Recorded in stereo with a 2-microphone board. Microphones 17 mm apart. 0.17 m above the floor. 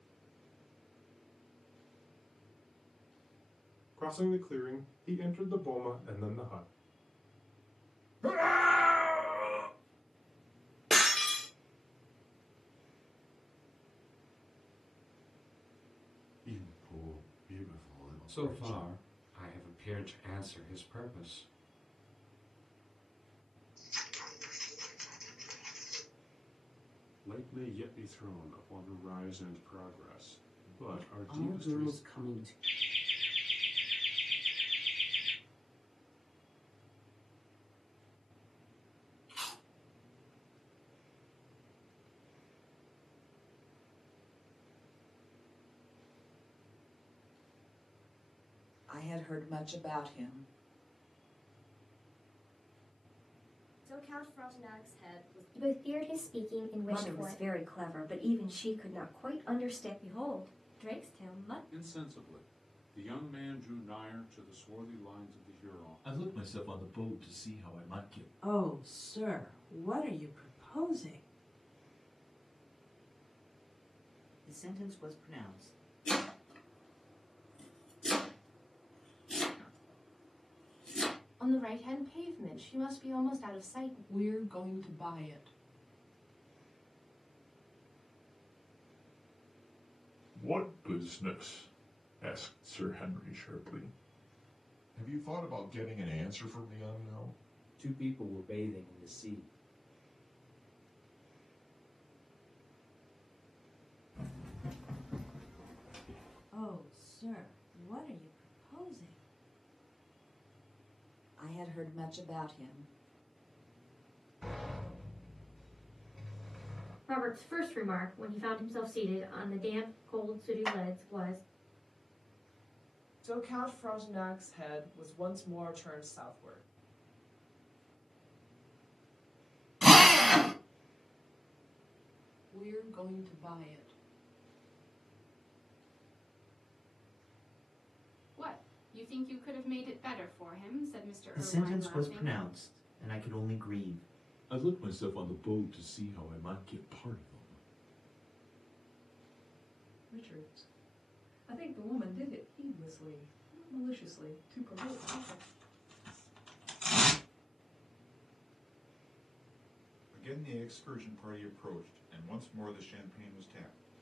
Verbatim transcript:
Crossing the clearing, he entered the boma and then the hut. You poor, beautiful little So creature. Far, I have appeared to answer his purpose. Light may yet be thrown upon horizon and progress, but our All deepest girls coming to I had heard much about him. So Count Frontenac's head was... You both feared his speaking and wished Mother for was it. very clever, but even she could not quite understand. Behold, Drake's tale much... Insensibly, the young man drew nigher to the swarthy lines of the Huron. I looked myself on the boat to see how I might get... Oh, sir, what are you proposing? The sentence was pronounced. On the right-hand pavement. She must be almost out of sight. We're going to buy it. What business? Asked Sir Henry sharply. Have you thought about getting an answer from the unknown? Two people were bathing in the sea. Oh, sir, what are you proposing? I had heard much about him. Robert's first remark when he found himself seated on the damp, cold city leads was, So Count Frontenac's head was once more turned southward. We're going to buy it. What? You think you could have made it better for him, said Mister Irwine. The sentence laughing. was pronounced, and I could only grieve. I looked myself on the boat to see how I might get part of them. Richards, I think the woman did it heedlessly, maliciously, to provoke action. Again the excursion party approached, and once more the champagne was tapped.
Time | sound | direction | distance
4.0 | a man speaking | centre (ahead or behind) | 1.8 m
8.2 | a scream | 20° right (ahead or behind) | 1.6 m
10.9 | breaking glass | centre (ahead or behind) | 0.8 m
16.4 | a man speaking | 35° right (ahead or behind) | 1.4 m
18.3 | a man speaking | 5° right (ahead or behind) | 1.4 m
23.8 | scissors | 25° right (ahead or behind) | 0.7 m
27.2 | a man speaking | 30° right (ahead or behind) | 1.7 m
30.9 | a woman speaking | 15° right (ahead or behind) | 1.6 m
32.6 | laughter | 30° left (ahead or behind) | 1.1 m
39.3 | chewing | 10° right (ahead or behind) | 1.3 m
48.9 | a woman speaking | 10° right (ahead or behind) | 1.1 m
53.9 | a woman speaking | 25° left (ahead or behind) | 1.6 m
55.5 | a woman speaking | 5° left (ahead or behind) | 1.0 m
56.9 | a woman speaking | 10° right (ahead or behind) | 1.0 m
60.0 | a woman speaking | 25° left (ahead or behind) | 1.7 m
61.7 | a man speaking | 10° right (ahead or behind) | 1.0 m
66.0 | a man speaking | 25° left (ahead or behind) | 1.7 m
68.4 | a woman speaking | 5° left (ahead or behind) | 1.8 m
74.5 | a man speaking | 15° left (ahead or behind) | 1.2 m
76.1 | chopping | 50° left (ahead or behind) | 1.0 m
81.4 | a woman speaking | 10° right (ahead or behind) | 1.3 m
84.1 | a woman speaking | centre (ahead or behind) | 1.2 m
90.3 | a man speaking | 5° left (ahead or behind) | 1.9 m
95.0 | a man speaking | 25° right (ahead or behind) | 1.7 m
97.8 | a man speaking | 20° right (ahead or behind) | 1.1 m
104.1 | running footsteps | 15° right (ahead or behind) | 0.8 m
106.5 | a woman speaking | 30° left (ahead or behind) | 1.2 m
111.4 | a woman speaking | 25° right (ahead or behind) | 1.1 m
114.4 | a sliding door | 10° left (ahead or behind) | 1.6 m
117.1 | a woman speaking | centre (ahead or behind) | 1.9 m
120.7 | a clap | 5° left (ahead or behind) | 0.9 m
123.2 | a woman speaking | 15° left (ahead or behind) | 1.4 m
129.8 | a drill | 15° right (ahead or behind) | 0.7 m
132.5 | a woman speaking | 5° left (ahead or behind) | 1.0 m
138.4 | a woman speaking | 15° left (ahead or behind) | 1.2 m
141.3 | a man speaking | 25° right (ahead or behind) | 1.4 m
144.5 | a man speaking | 15° right (ahead or behind) | 1.2 m
150.1 | a woman speaking | 10° right (ahead or behind) | 1.8 m
154.8 | tearing paper | 50° left (ahead or behind) | 0.9 m
160.1 | a man speaking | 20° right (ahead or behind) | 1.4 m